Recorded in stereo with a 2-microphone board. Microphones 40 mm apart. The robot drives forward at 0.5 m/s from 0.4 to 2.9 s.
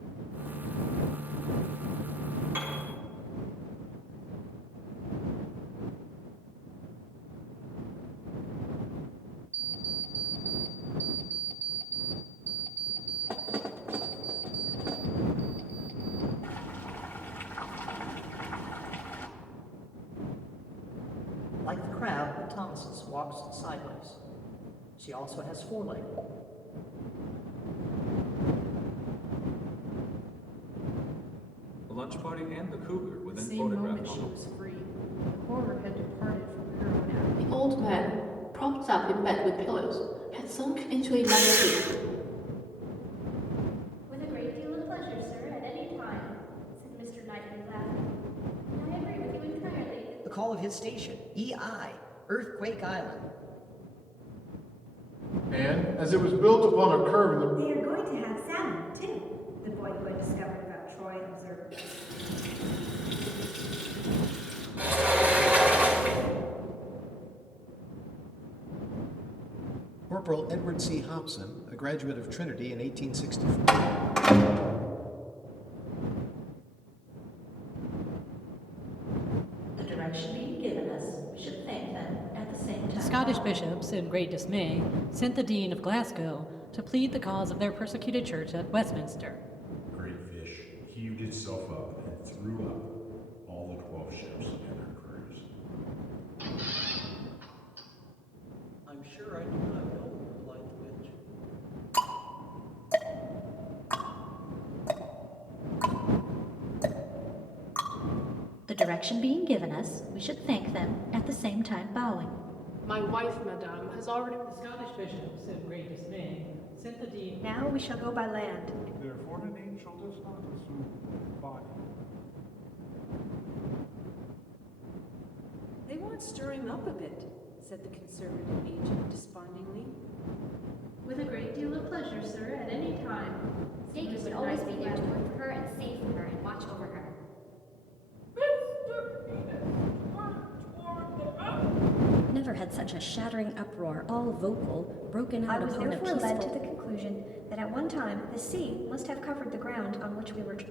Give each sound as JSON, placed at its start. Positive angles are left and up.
{"t": 2.5, "sound": "a piano", "side_deg": -65, "distance_m": 4.0}
{"t": 9.5, "sound": "an alarm clock", "side_deg": -70, "distance_m": 0.8}
{"t": 16.4, "sound": "boiling", "side_deg": 75, "distance_m": 1.4}
{"t": 21.6, "sound": "a man speaking", "side_deg": 40, "distance_m": 1.2}
{"t": 26.2, "sound": "a pop", "side_deg": -50, "distance_m": 0.8}
{"t": 31.9, "sound": "a man speaking", "side_deg": 25, "distance_m": 1.2}
{"t": 33.3, "sound": "a woman speaking", "side_deg": -60, "distance_m": 1.9}
{"t": 37.4, "sound": "a woman speaking", "side_deg": 5, "distance_m": 4.5}
{"t": 41.2, "sound": "a drill", "side_deg": -80, "distance_m": 0.6}
{"t": 44.1, "sound": "a woman speaking", "side_deg": -65, "distance_m": 4.0}
{"t": 50.2, "sound": "a man speaking", "side_deg": -15, "distance_m": 0.9}
{"t": 55.5, "sound": "a man speaking", "side_deg": -30, "distance_m": 2.0}
{"t": 57.6, "sound": "a woman speaking", "side_deg": -80, "distance_m": 5.0}
{"t": 61.7, "sound": "a running tap", "side_deg": -5, "distance_m": 4.5}
{"t": 64.8, "sound": "a sliding door", "side_deg": -50, "distance_m": 2.0}
{"t": 70.1, "sound": "a man speaking", "side_deg": 5, "distance_m": 0.5}
{"t": 73.7, "sound": "a door slam", "side_deg": 10, "distance_m": 0.9}
{"t": 79.8, "sound": "a woman speaking", "side_deg": -40, "distance_m": 5.0}
{"t": 83.0, "sound": "a man speaking", "side_deg": -5, "distance_m": 0.6}
{"t": 89.9, "sound": "a man speaking", "side_deg": -80, "distance_m": 5.0}
{"t": 96.4, "sound": "a squeak", "side_deg": -60, "distance_m": 3.0}
{"t": 98.9, "sound": "a woman speaking", "side_deg": -35, "distance_m": 3.0}
{"t": 101.9, "sound": "ticking", "side_deg": 50, "distance_m": 0.9}
{"t": 108.7, "sound": "a woman speaking", "side_deg": -25, "distance_m": 0.9}
{"t": 112.8, "sound": "a woman speaking", "side_deg": -20, "distance_m": 1.5}
{"t": 114.5, "sound": "a man speaking", "side_deg": -40, "distance_m": 1.9}
{"t": 117.4, "sound": "a woman speaking", "side_deg": -35, "distance_m": 1.0}
{"t": 119.0, "sound": "a man speaking", "side_deg": 70, "distance_m": 1.9}
{"t": 125.9, "sound": "a woman speaking", "side_deg": 45, "distance_m": 1.4}
{"t": 131.1, "sound": "a woman speaking", "side_deg": 0, "distance_m": 5.0}
{"t": 133.9, "sound": "a woman speaking", "side_deg": -25, "distance_m": 5.0}
{"t": 138.4, "sound": "a shout", "side_deg": -50, "distance_m": 2.0}
{"t": 142.3, "sound": "a woman speaking", "side_deg": -5, "distance_m": 0.6}
{"t": 145.5, "sound": "a woman speaking", "side_deg": -20, "distance_m": 1.6}